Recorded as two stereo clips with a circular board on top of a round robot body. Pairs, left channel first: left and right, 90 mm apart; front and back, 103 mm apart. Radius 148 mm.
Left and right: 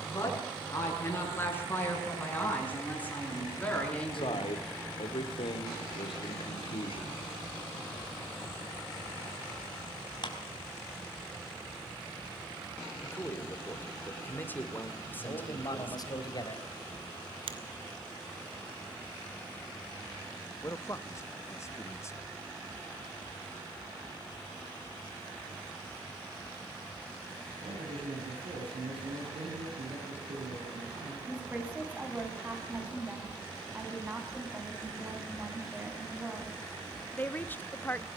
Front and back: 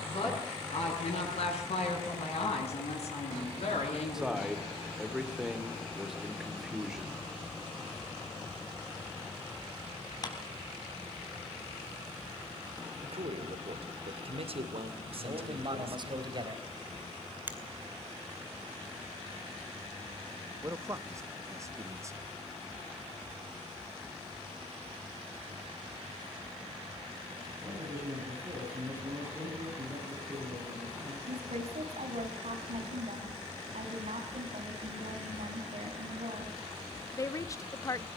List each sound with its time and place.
0.1 s a woman speaking: 30° left, 7 m; by 4.4 s 10° left, 9 m
4.1 s a man speaking: 95° left, 3 m
10.2 s a clap: 55° left, 4.5 m
13.0 s a man speaking: 160° left, 3 m
15.2 s a man speaking: 135° left, 3.5 m
17.5 s a finger snap: 105° right, 3 m
20.6 s a man speaking: 135° left, 0.7 m
27.6 s a man speaking: 110° right, 7.5 m
31.3 s a woman speaking: 165° right, 5 m
37.1 s a woman speaking: 35° left, 1.1 m